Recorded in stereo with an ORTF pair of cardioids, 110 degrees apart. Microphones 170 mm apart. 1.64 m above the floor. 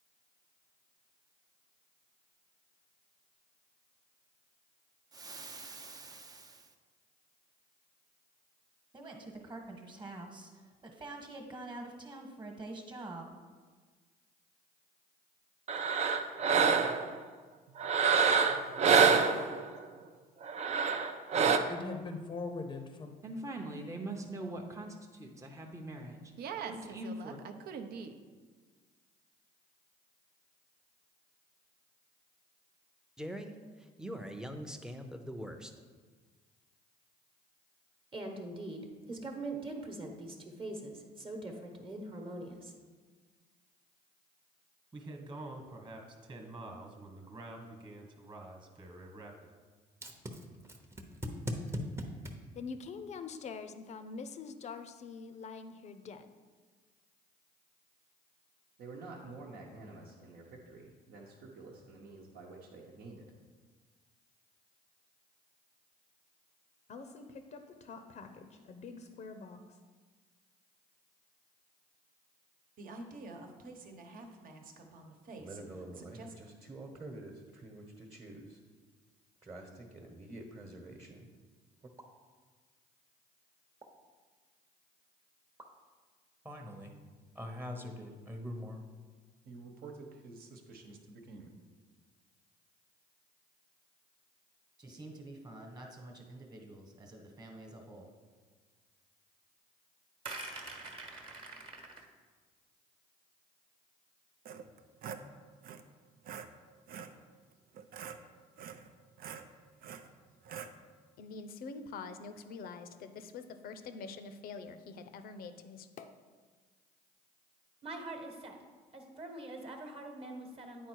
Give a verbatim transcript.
They went to the carpenter's house, but found he had gone out of town for a day's job. It had been forwarded from... And finally, they must know what constitutes a happy marriage. Yes, Hazel Luck, I could indeed. Jerry, you are a young scamp of the worst. And indeed, his government did present these two phases, so different and inharmonious. We had gone perhaps ten miles when the ground began to rise very rapidly. Then you came downstairs and found Missus Darcy lying here dead. They were not more magnanimous in their victory than scrupulous in the means by which they had gained it. Allison picked up the top package, a big square box. The idea of placing a half mask upon the face suggested just two alternatives between which to choose: drastic and immediate preservation, or finally, I hazarded a remark. He reported his suspicions to the king. She seemed to be fond not so much of individuals as of the family as a whole. In the ensuing pause, Noakes realized that this was the first admission of failure he had ever made to his... My heart is set, as firmly as ever heart of man was set on woman.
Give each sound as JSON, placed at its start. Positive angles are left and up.
{"t": 5.1, "sound": "frying", "azimuth_deg": -25, "distance_m": 0.5}
{"t": 8.9, "sound": "a woman speaking", "azimuth_deg": -25, "distance_m": 1.4}
{"t": 15.7, "sound": "breathing", "azimuth_deg": -45, "distance_m": 0.5}
{"t": 21.7, "sound": "a woman speaking", "azimuth_deg": 25, "distance_m": 0.6}
{"t": 23.2, "sound": "a woman speaking", "azimuth_deg": -15, "distance_m": 0.7}
{"t": 26.4, "sound": "a woman speaking", "azimuth_deg": -65, "distance_m": 0.7}
{"t": 33.2, "sound": "a man speaking", "azimuth_deg": -5, "distance_m": 0.7}
{"t": 38.1, "sound": "a woman speaking", "azimuth_deg": -30, "distance_m": 1.1}
{"t": 44.9, "sound": "a man speaking", "azimuth_deg": -25, "distance_m": 1.4}
{"t": 50.0, "sound": "tape being pulled", "azimuth_deg": -15, "distance_m": 0.8}
{"t": 52.5, "sound": "a woman speaking", "azimuth_deg": 40, "distance_m": 0.6}
{"t": 58.8, "sound": "a man speaking", "azimuth_deg": -70, "distance_m": 1.0}
{"t": 66.9, "sound": "a woman speaking", "azimuth_deg": 45, "distance_m": 0.6}
{"t": 72.8, "sound": "a woman speaking", "azimuth_deg": -55, "distance_m": 1.1}
{"t": 75.4, "sound": "a man speaking", "azimuth_deg": -30, "distance_m": 1.2}
{"t": 82.0, "sound": "a pop", "azimuth_deg": -20, "distance_m": 0.9}
{"t": 86.5, "sound": "a woman speaking", "azimuth_deg": -10, "distance_m": 0.9}
{"t": 89.5, "sound": "a man speaking", "azimuth_deg": -65, "distance_m": 1.2}
{"t": 94.8, "sound": "a man speaking", "azimuth_deg": -20, "distance_m": 1.3}
{"t": 100.2, "sound": "a rattle", "azimuth_deg": -30, "distance_m": 1.2}
{"t": 104.5, "sound": "sawing", "azimuth_deg": -65, "distance_m": 0.5}
{"t": 111.2, "sound": "a woman speaking", "azimuth_deg": 65, "distance_m": 0.7}
{"t": 116.0, "sound": "a pop", "azimuth_deg": 50, "distance_m": 0.5}
{"t": 117.8, "sound": "a woman speaking", "azimuth_deg": -35, "distance_m": 1.3}